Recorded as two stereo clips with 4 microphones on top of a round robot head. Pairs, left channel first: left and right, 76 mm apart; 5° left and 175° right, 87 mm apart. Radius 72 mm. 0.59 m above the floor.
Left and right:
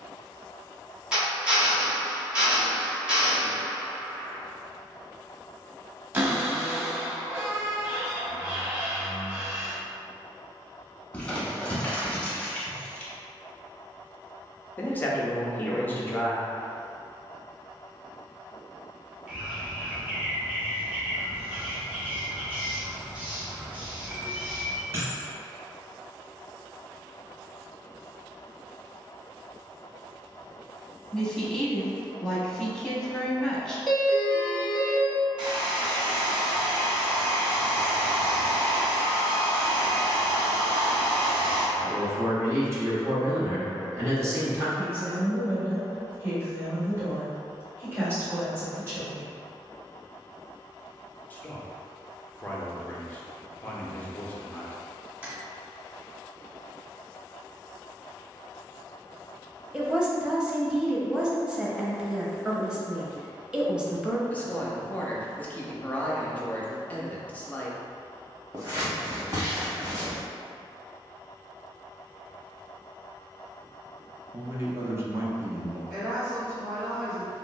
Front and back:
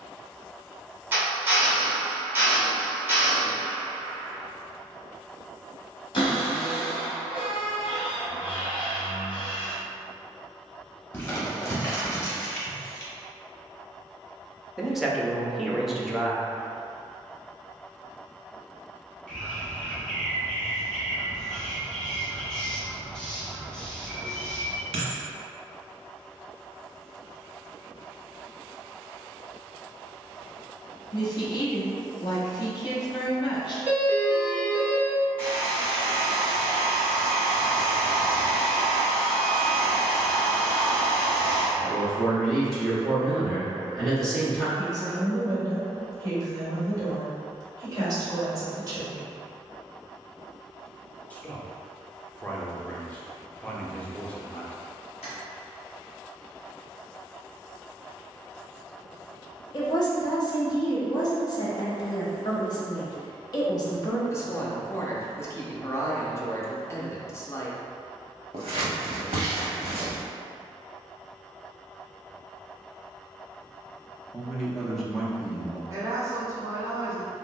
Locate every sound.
1.1 s a drill: 150° right, 1.1 m
6.1 s a cupboard door: 25° right, 0.9 m
11.1 s crumpling: 30° left, 1.1 m
14.8 s a man speaking: 105° left, 0.6 m
19.3 s a bird: 55° right, 0.8 m
24.9 s a dropped coin: 155° right, 0.8 m
31.1 s a woman speaking: 5° left, 0.8 m
33.9 s a doorbell: 160° left, 1.1 m
35.4 s a hair dryer: 70° right, 0.8 m
41.8 s a man speaking: 75° right, 1.2 m
44.8 s a woman speaking: 135° right, 1.5 m
51.3 s a man speaking: 55° left, 0.6 m
55.2 s tapping: 20° right, 1.0 m
59.7 s a woman speaking: 10° right, 0.8 m
64.3 s a woman speaking: 35° left, 0.7 m
68.5 s scissors: 150° right, 0.5 m
74.3 s a man speaking: 80° right, 0.6 m
75.9 s a woman speaking: 170° left, 1.2 m